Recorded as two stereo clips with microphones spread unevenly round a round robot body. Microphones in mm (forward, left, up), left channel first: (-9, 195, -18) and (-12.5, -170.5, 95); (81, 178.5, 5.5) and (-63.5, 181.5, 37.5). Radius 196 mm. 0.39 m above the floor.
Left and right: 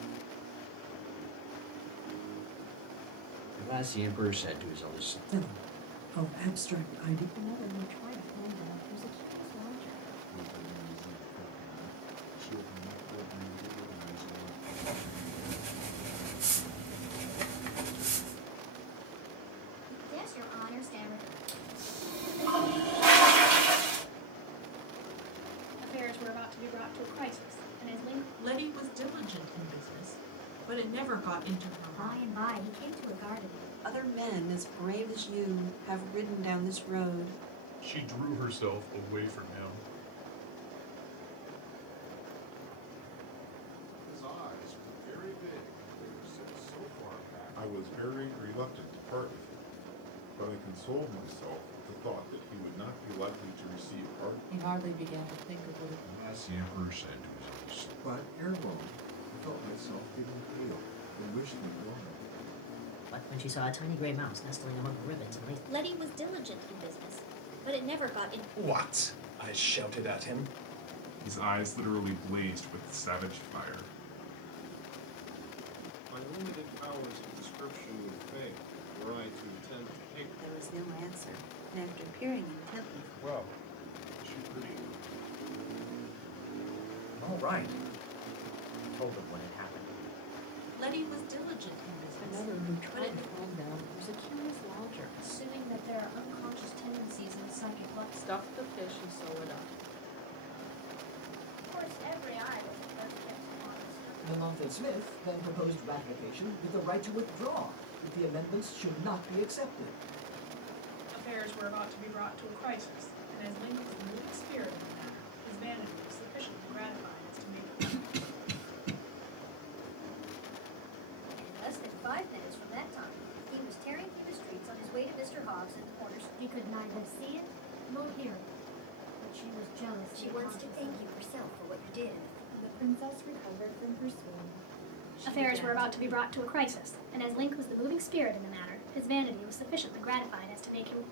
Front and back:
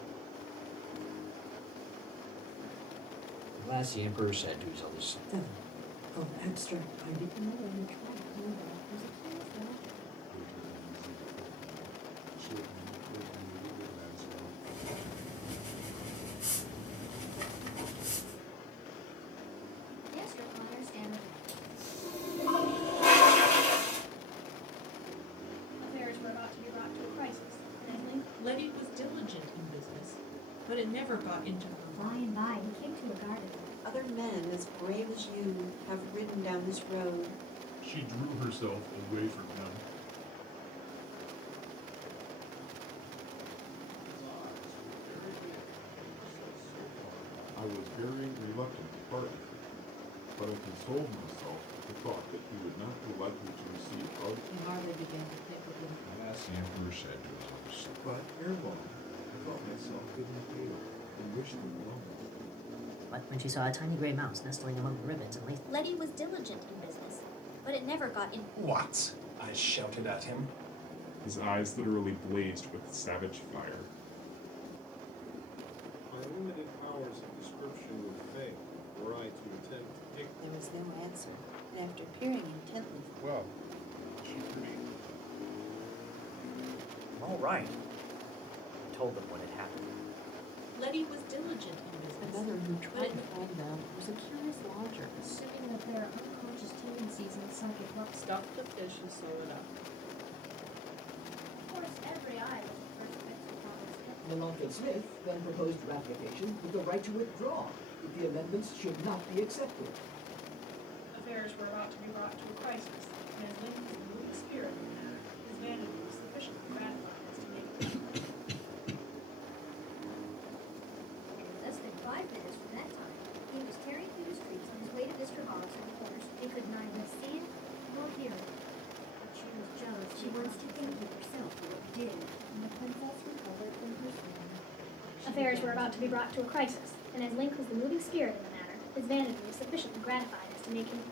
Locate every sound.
3.6 s a man speaking: 170° left, 0.9 m
5.3 s a man speaking: 115° right, 0.9 m
7.3 s a woman speaking: 45° right, 3 m
10.3 s a man speaking: 140° left, 1.5 m
14.6 s writing: 70° right, 1.2 m
19.9 s a woman speaking: 40° right, 2 m
21.5 s a toilet flushing: 55° right, 1.3 m
25.8 s a woman speaking: 55° right, 2 m
28.4 s a woman speaking: 25° right, 2.0 m
32.0 s a woman speaking: 35° right, 3 m
33.8 s a woman speaking: 55° right, 1.4 m
37.8 s a man speaking: 110° right, 1.3 m
44.0 s a man speaking: 55° right, 2.0 m
47.6 s a man speaking: 20° right, 1.3 m
54.5 s a woman speaking: 45° right, 3.5 m
56.0 s a man speaking: 25° right, 1.8 m
58.0 s a man speaking: 45° right, 3 m
63.1 s a man speaking: 100° left, 1.1 m
65.7 s a woman speaking: straight ahead, 0.9 m
68.6 s a man speaking: 160° right, 1.3 m
71.2 s a man speaking: 30° right, 2 m
76.1 s a man speaking: 45° right, 3 m
80.4 s a woman speaking: 150° left, 0.8 m
83.2 s a man speaking: 165° left, 2 m
87.2 s a man speaking: 145° left, 1.6 m
90.8 s a woman speaking: 15° right, 1.3 m
92.2 s a woman speaking: 40° left, 0.9 m
95.2 s a woman speaking: 30° right, 3 m
98.1 s a woman speaking: 155° left, 1.2 m
101.5 s a woman speaking: 35° right, 2.5 m
104.2 s a man speaking: 45° right, 3 m
111.1 s a woman speaking: 55° right, 3 m
117.8 s a cough: 65° right, 0.8 m
121.4 s a woman speaking: 60° right, 2.5 m
126.4 s a woman speaking: 45° right, 3 m
130.1 s a woman speaking: 35° right, 2.5 m
132.5 s a woman speaking: 45° right, 1.8 m
135.2 s a woman speaking: 60° right, 0.9 m